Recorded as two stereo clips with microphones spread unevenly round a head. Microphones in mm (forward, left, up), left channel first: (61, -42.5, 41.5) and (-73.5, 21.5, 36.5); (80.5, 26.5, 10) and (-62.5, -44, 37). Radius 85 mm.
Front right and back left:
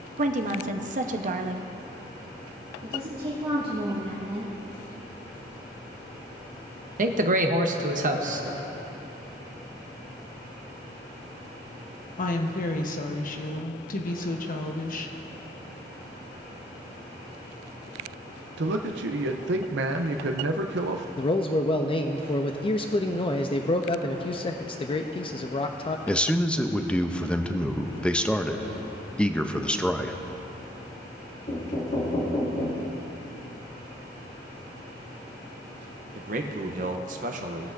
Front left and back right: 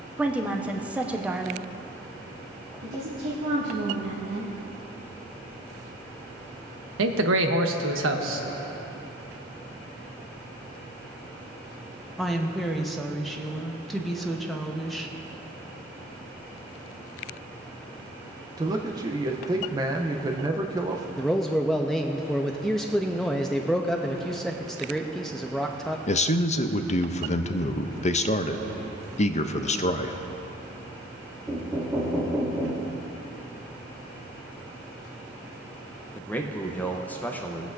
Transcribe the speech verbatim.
Twenty months and such a darling. It doesn't take long to know what happened. Take the gray horse to its house. I am very sorry, Sheila, to be so childish. To look at you, you'd think, man, you could never kill a... The rolls were well named, for with ear-splitting noise, they broke up in a few seconds to great pieces of rock top. As soon as it would do for them to move, they started, eager for the strike. The Great Blue Hill, especially,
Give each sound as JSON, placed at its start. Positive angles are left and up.
{"t": 0.2, "sound": "a woman speaking", "azimuth_deg": 120, "distance_m": 0.8}
{"t": 2.8, "sound": "a woman speaking", "azimuth_deg": -150, "distance_m": 2.5}
{"t": 7.0, "sound": "a man speaking", "azimuth_deg": -165, "distance_m": 0.9}
{"t": 12.2, "sound": "a woman speaking", "azimuth_deg": -60, "distance_m": 1.0}
{"t": 18.6, "sound": "a man speaking", "azimuth_deg": 140, "distance_m": 0.5}
{"t": 21.2, "sound": "a man speaking", "azimuth_deg": -45, "distance_m": 0.5}
{"t": 26.1, "sound": "a man speaking", "azimuth_deg": 60, "distance_m": 0.5}
{"t": 31.5, "sound": "knocking", "azimuth_deg": -75, "distance_m": 2.0}
{"t": 36.1, "sound": "a man speaking", "azimuth_deg": 110, "distance_m": 0.6}